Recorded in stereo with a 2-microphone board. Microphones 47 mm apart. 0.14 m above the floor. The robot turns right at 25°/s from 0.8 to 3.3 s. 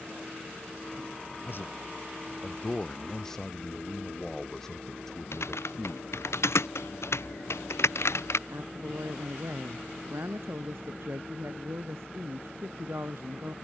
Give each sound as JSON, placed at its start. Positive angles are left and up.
{"t": 1.4, "sound": "a man speaking", "azimuth_deg": 120}
{"t": 5.3, "sound": "typing on a keyboard", "side_deg": 75}
{"t": 8.5, "sound": "a woman speaking", "side_deg": -70}